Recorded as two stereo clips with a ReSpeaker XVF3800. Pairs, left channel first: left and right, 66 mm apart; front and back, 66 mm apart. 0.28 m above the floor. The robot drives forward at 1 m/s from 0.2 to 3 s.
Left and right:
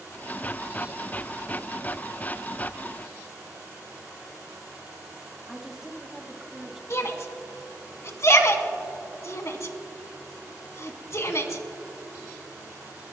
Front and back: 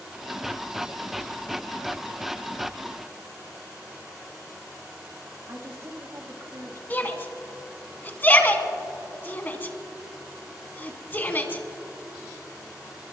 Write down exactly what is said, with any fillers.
Damn it! Damn it! Damn it!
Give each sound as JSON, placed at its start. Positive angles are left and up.
{"t": 5.5, "sound": "a woman speaking", "azimuth_deg": -175, "distance_m": 2.0}
{"t": 6.9, "sound": "a shout", "azimuth_deg": 55, "distance_m": 1.9}